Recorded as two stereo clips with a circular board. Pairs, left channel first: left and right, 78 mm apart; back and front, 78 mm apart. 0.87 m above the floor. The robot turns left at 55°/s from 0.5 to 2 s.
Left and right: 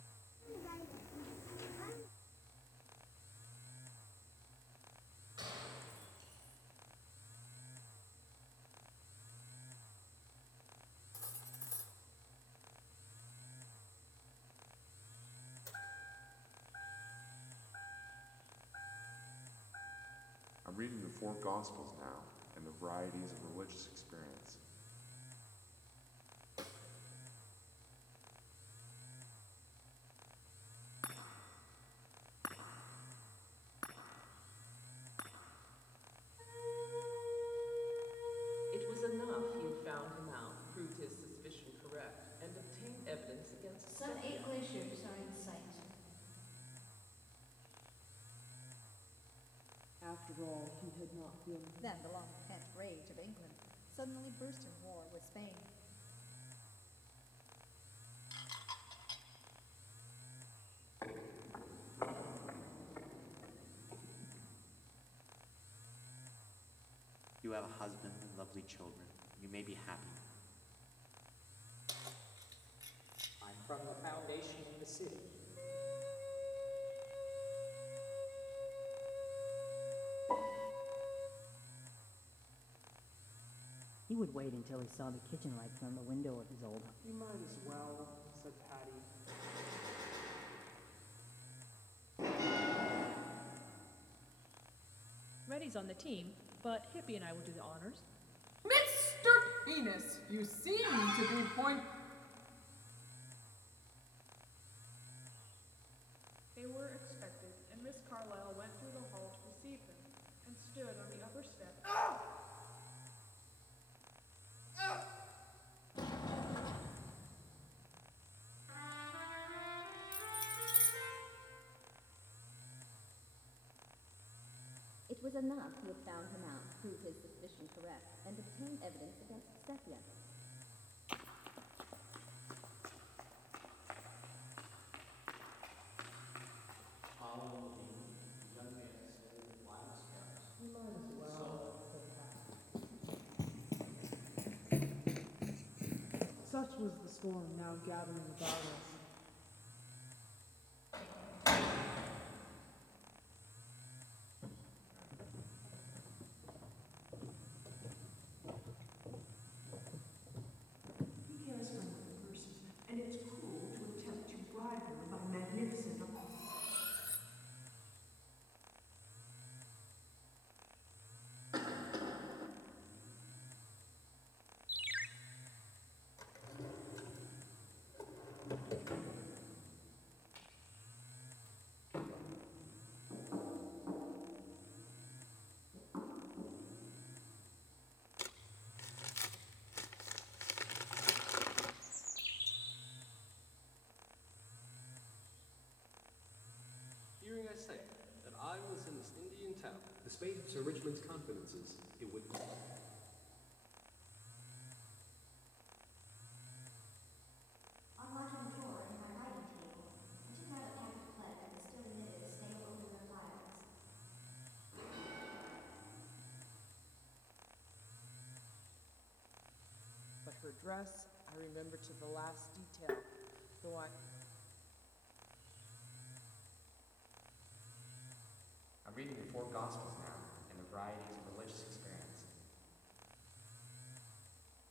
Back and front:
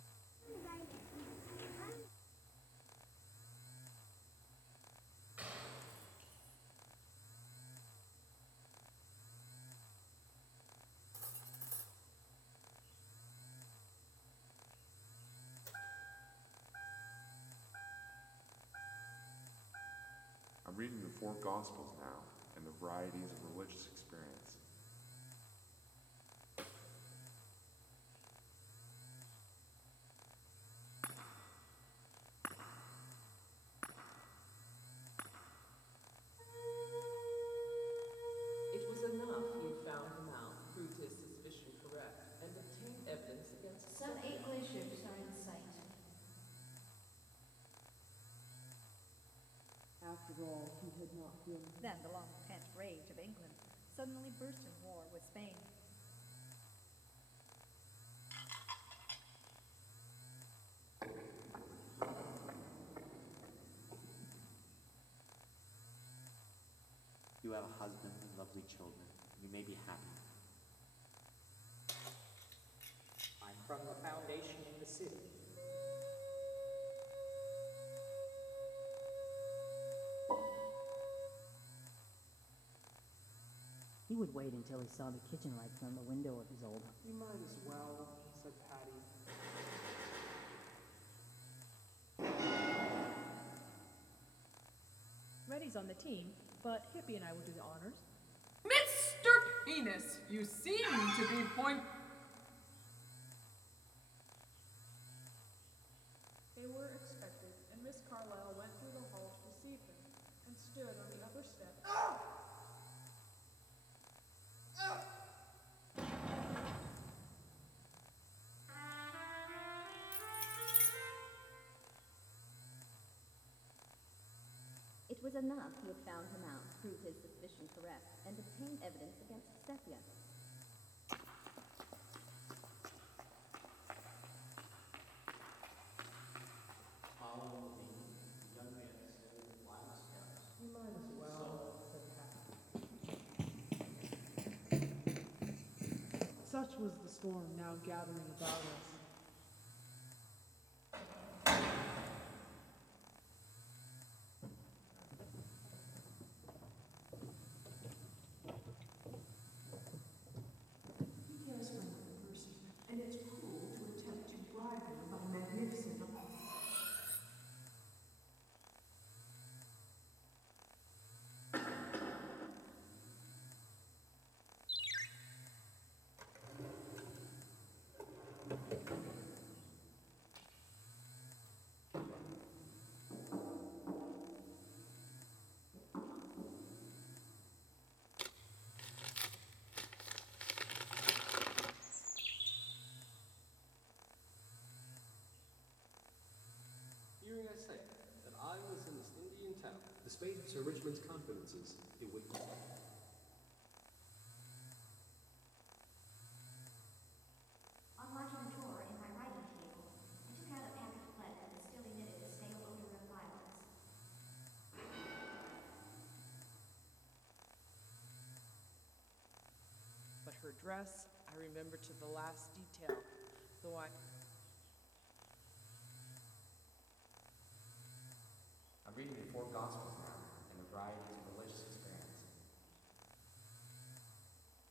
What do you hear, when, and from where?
5.4 s a gunshot: 70° right, 4 m
11.1 s cutlery clinking: 45° left, 1.2 m
15.7 s a chime: 135° left, 3 m
20.6 s a man speaking: 50° right, 1.5 m
26.6 s a snare drum: 60° right, 1.4 m
31.0 s a chime: 130° left, 3.5 m
36.4 s a flute: 155° right, 4 m
38.7 s a woman speaking: 165° right, 3 m
43.9 s a woman speaking: 165° left, 4 m
50.0 s a woman speaking: 5° left, 1.3 m
51.8 s a woman speaking: 60° left, 1.3 m
58.3 s dishes clattering: 120° left, 0.9 m
61.0 s footsteps: 30° left, 2 m; by 64.5 s 20° left, 4.5 m
67.4 s a man speaking: straight behind, 1.5 m
71.9 s keys jangling: 130° right, 1.2 m
73.4 s a man speaking: 55° left, 3 m
75.6 s a flute: 5° right, 0.8 m
80.3 s a piano: 5° left, 0.5 m
84.1 s a man speaking: 145° left, 0.5 m
87.0 s a woman speaking: 40° right, 2.5 m
89.3 s a gunshot: 60° right, 8.5 m
92.2 s a bell: 45° right, 4 m
95.5 s a woman speaking: 170° right, 0.9 m
98.7 s a shout: 95° right, 1.0 m
100.8 s a squeak: 85° right, 5 m
106.6 s a woman speaking: 25° right, 2.0 m
111.8 s a shout: 20° left, 1.8 m
116.0 s a sliding door: 75° left, 1.4 m
118.7 s a trumpet: 55° right, 3.5 m
120.1 s keys jangling: 105° left, 1.1 m
125.1 s a woman speaking: 110° right, 1.1 m
131.1 s running footsteps: 20° right, 1.2 m; by 137.1 s 40° right, 6 m
137.2 s a man speaking: 140° right, 8.5 m
140.6 s a woman speaking: 90° right, 3.5 m
142.3 s running footsteps: 85° left, 1.8 m; by 146.3 s 75° right, 0.9 m
146.4 s a woman speaking: 80° left, 1.0 m
148.4 s a whoosh: 170° right, 4 m
150.9 s a door slam: 45° left, 3 m
154.4 s footsteps: 165° right, 3 m; by 161.2 s 20° right, 2 m
161.3 s a woman speaking: 25° right, 8 m
166.2 s cutlery clinking: 130° left, 1.3 m
171.5 s a cough: 120° right, 2 m
174.7 s a ringtone: 160° right, 0.5 m
176.2 s a drawer: 50° left, 1.8 m
178.9 s a cupboard door: 25° left, 3.5 m
183.1 s knocking: 135° right, 5 m
188.2 s crumpling: 120° left, 0.6 m
191.8 s a bird: 125° right, 1.1 m
197.2 s a man speaking: 5° right, 2.5 m
200.0 s a man speaking: 30° right, 2.0 m
202.3 s a pop: 155° right, 4 m
208.0 s a woman speaking: 110° right, 9.5 m
214.7 s a bell: 105° right, 7.5 m
220.3 s a woman speaking: 95° left, 0.7 m
222.9 s tapping: 160° left, 0.7 m
228.8 s a man speaking: 175° right, 5 m